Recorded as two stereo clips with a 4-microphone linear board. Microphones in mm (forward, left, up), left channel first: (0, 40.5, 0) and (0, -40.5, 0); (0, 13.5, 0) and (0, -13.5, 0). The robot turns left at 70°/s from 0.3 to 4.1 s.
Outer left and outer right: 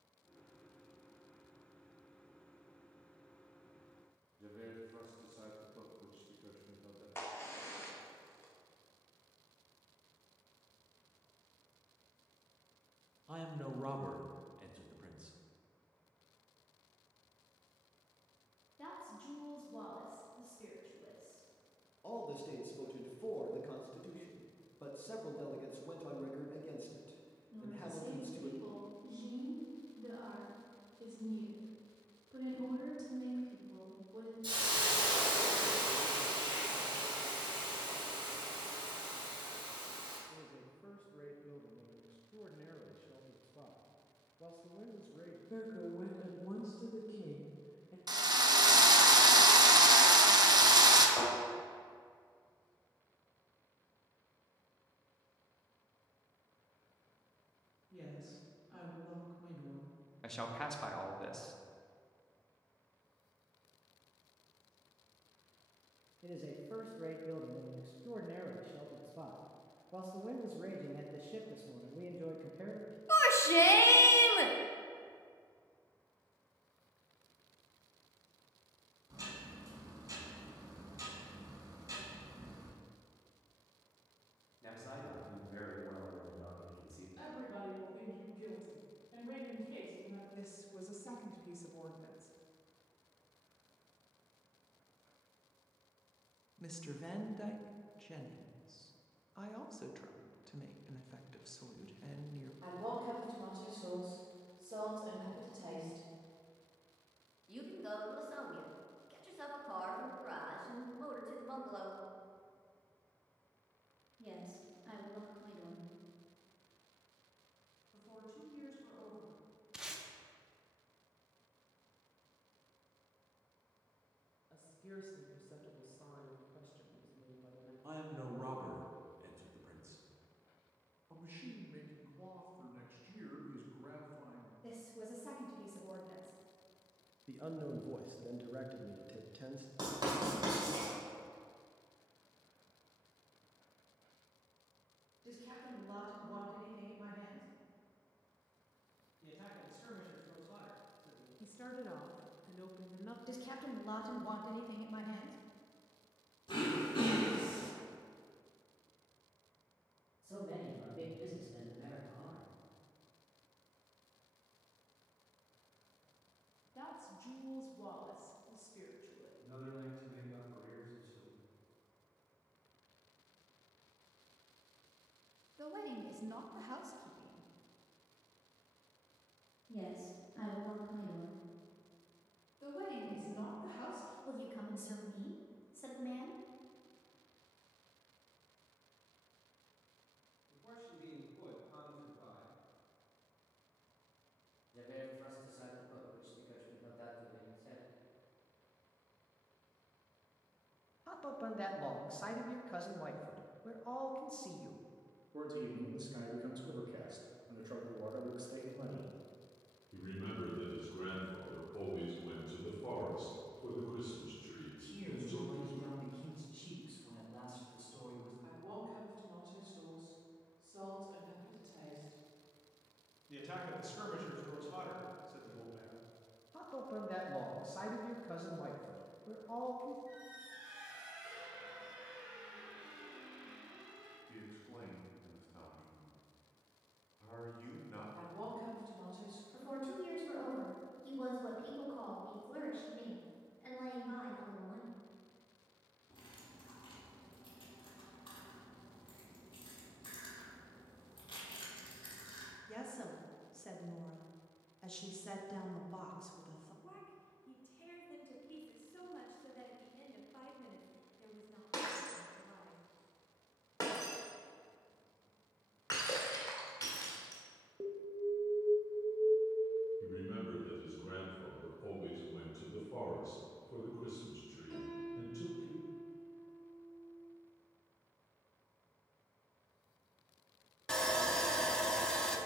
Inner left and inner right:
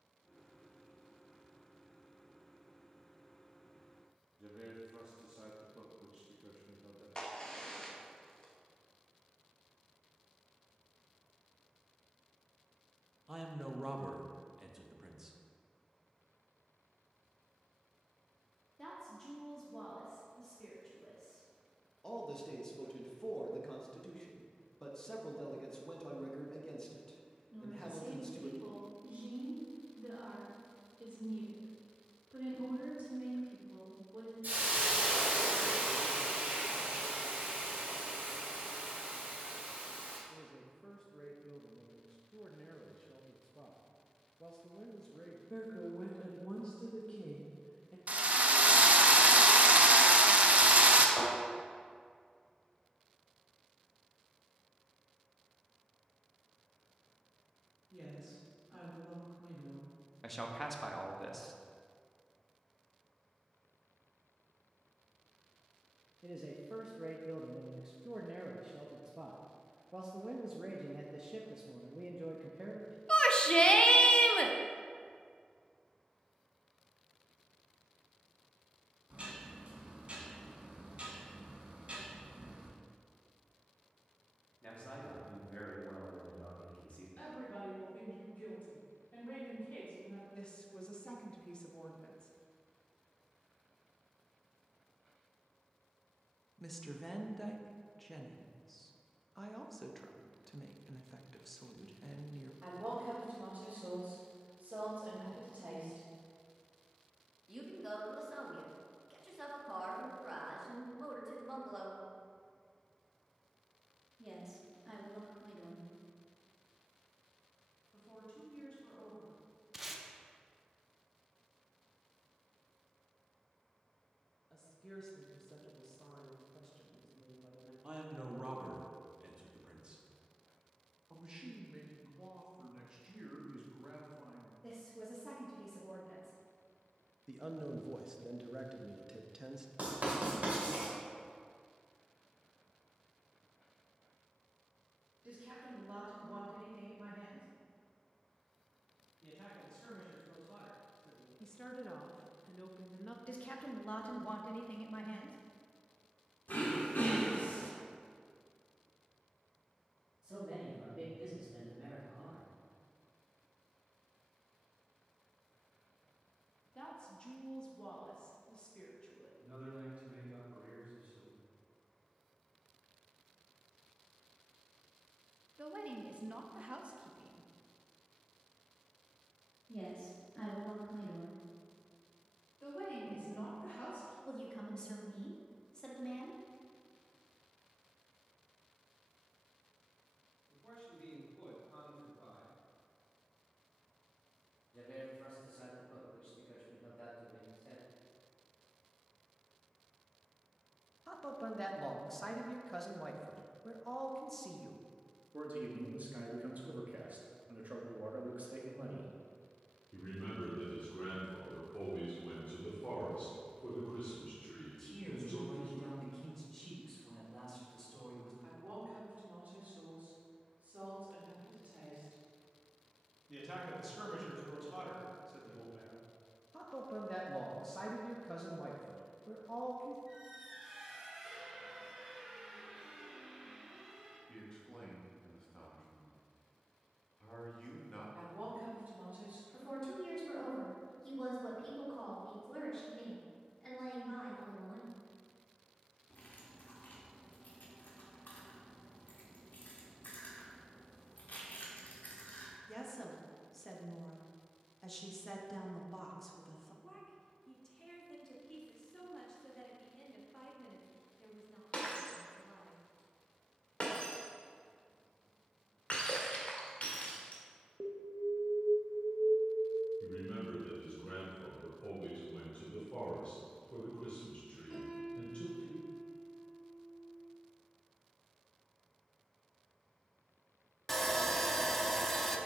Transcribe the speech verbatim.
The very first disciple of which the question is not that. I am no robber, answered the prince. That's Jules Wallace, the spiritualist. All the states voted for the Constitution, but several delegates went on record against it. No, and Hamilton's to people, Jean de Arc is new, but in order to make people what it is. It is a first-rate building with an extraordinarily sheltered spot. Whilst the wind was raging, Berger went at once to the king and Yes, I will lock my door. I shall pass by all of this. It is a first-rate building with an extraordinarily sheltered spot. Whilst the wind was raging at the ship this morning, we enjoyed comparative... For shame! Now, Simon knew very well that the dog can see. Everybody will think you guilty, and Raymond Casey that this was a second piece of ordnance. Mister Van Dyke Jennings, I also tried to make an effective salute, and near... And one cup of tomato sauce, salt and pepper to taste. You can go to Lasonia, get yourself a car from the garage, and motor to the bungalow. Yes, I will lock my door. Before two years were over. A scarcely perceptible sign of question was made by the man. I am no robber, answered the prince. A machine making cloth for next year is gratifying. This was a second piece of ordnance. The unknown voice then directed me to take ten steps. Does Captain Lott want anything in my hands? The attack of the skirmishers was fired. He started off and opened enough. Does Captain Lawton want anything in my hands? So many of our big businessmen in America are. That's Jules Wallace, the spiritualist. Another thing to make up for years of sleep. The wedding is not the housekeeping. Yes, I will lock my door. The wedding is not the house. Will you come and serve me? Said the man. The question being put comes by. The very first disciple which the question not that to be said. Hop up on that log side of your cousin Whitefoot, where all can see you. Towards evening, the sky becomes overcast, and the troubled water looks like money. He remembered that his grandfather always went to the forest for the Christmas tree. Tears were running down the king's cheeks when at last the story was... And one cup of tomato sauce, salt and pepper to taste. The attack of the skirmishers grows hotter, said the old man. Hop up on that log, side of your cousin Whitefoot, where all can... He explained in astonishment. Are you not? And one cup of tomatoes. Before two years were over, he was what people call a flourishing king, and laying by a little money. Yes'm, said Nora, as she set down the box with a thump. Whack! He tears them to pieces so much so that at the end of five minutes, there was not one alive. He remembered that his grandfather always went to the forest for the Christmas tree and took it.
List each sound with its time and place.
4.4 s a man speaking: 20° right (ahead or behind), 0.8 m
7.2 s a crack: 30° left (ahead or behind), 1.0 m
13.3 s a man speaking: 15° right (ahead or behind), 0.7 m
18.8 s a woman speaking: 15° left (ahead or behind), 1.2 m
22.0 s a man speaking: 20° left (ahead or behind), 0.9 m
27.5 s a woman speaking: 55° right (ahead or behind), 2 m
34.4 s a hiss: 80° right, 2.5 m
40.3 s a man speaking: 20° left (ahead or behind), 0.6 m
45.5 s a woman speaking: 35° left (ahead or behind), 0.7 m
48.1 s a drill: 55° right (ahead or behind), 0.5 m
51.2 s a thud: 50° left (ahead or behind), 1.9 m
57.9 s a woman speaking: centre (ahead or behind), 2.5 m
60.2 s a man speaking: 5° left (ahead or behind), 0.7 m
66.2 s a man speaking: 20° right (ahead or behind), 0.5 m
73.1 s a shout: 35° left (ahead or behind), 0.6 m
79.1 s ticking: 45° right (ahead or behind), 1.6 m
84.6 s a man speaking: 45° left (ahead or behind), 1.7 m
87.2 s a woman speaking: 75° left (ahead or behind), 1.9 m
90.3 s a woman speaking: 35° left (ahead or behind), 0.9 m
96.6 s a woman speaking: 5° left (ahead or behind), 0.6 m
102.6 s a woman speaking: 70° right (ahead or behind), 2.5 m
107.5 s a woman speaking: 10° right (ahead or behind), 1.3 m
114.2 s a woman speaking: 15° right (ahead or behind), 1.2 m
117.9 s a woman speaking: 40° left (ahead or behind), 1.6 m
119.7 s tape being pulled: 5° right (ahead or behind), 0.6 m
124.5 s a woman speaking: 20° left (ahead or behind), 1.0 m
127.8 s a man speaking: 35° right (ahead or behind), 1.0 m
131.1 s a man speaking: 25° right (ahead or behind), 1.1 m
134.6 s a woman speaking: 5° left (ahead or behind), 1.1 m
137.3 s a man speaking: 20° right (ahead or behind), 0.5 m
139.8 s writing: 60° right (ahead or behind), 2.0 m
145.2 s a woman speaking: 50° right (ahead or behind), 1.6 m
149.2 s a man speaking: 35° left (ahead or behind), 1.1 m
151.4 s a woman speaking: 25° left (ahead or behind), 0.6 m
153.3 s a woman speaking: 55° left (ahead or behind), 0.8 m
156.5 s throat clearing: 85° left, 1.1 m
160.2 s a man speaking: 20° right (ahead or behind), 1.8 m
166.8 s a woman speaking: 35° left (ahead or behind), 1.1 m
169.4 s a man speaking: 55° right (ahead or behind), 1.8 m
175.6 s a woman speaking: 45° right (ahead or behind), 0.7 m
179.7 s a woman speaking: 35° left (ahead or behind), 1.1 m
182.6 s a woman speaking: 70° left (ahead or behind), 2.5 m
184.2 s a woman speaking: 25° left (ahead or behind), 1.3 m
190.5 s a man speaking: 35° left (ahead or behind), 1.9 m
194.7 s a man speaking: 45° left (ahead or behind), 1.4 m
201.1 s a man speaking: 15° left (ahead or behind), 0.7 m
205.3 s a man speaking: 60° right (ahead or behind), 1.1 m
209.9 s a man speaking: 65° left (ahead or behind), 1.6 m
214.8 s a man speaking: 15° left (ahead or behind), 2.5 m
218.4 s a woman speaking: 65° right (ahead or behind), 2.5 m
223.3 s a man speaking: centre (ahead or behind), 1.5 m
226.5 s a man speaking: 15° left (ahead or behind), 0.6 m
230.1 s a squeak: 15° right (ahead or behind), 1.2 m
234.3 s a man speaking: 30° left (ahead or behind), 1.3 m
238.2 s a woman speaking: 60° right (ahead or behind), 1.7 m
239.5 s a woman speaking: 20° left (ahead or behind), 2.5 m
246.1 s cutlery clinking: 85° left, 1.2 m
252.7 s a woman speaking: 10° left (ahead or behind), 1.0 m
256.8 s a woman speaking: 25° left (ahead or behind), 1.3 m
261.7 s breaking glass: 45° left (ahead or behind), 1.2 m
267.8 s an alarm: 35° right (ahead or behind), 0.6 m
270.0 s a man speaking: 45° left (ahead or behind), 2.5 m
274.7 s a piano: centre (ahead or behind), 2.5 m
280.9 s sawing: 10° left (ahead or behind), 0.6 m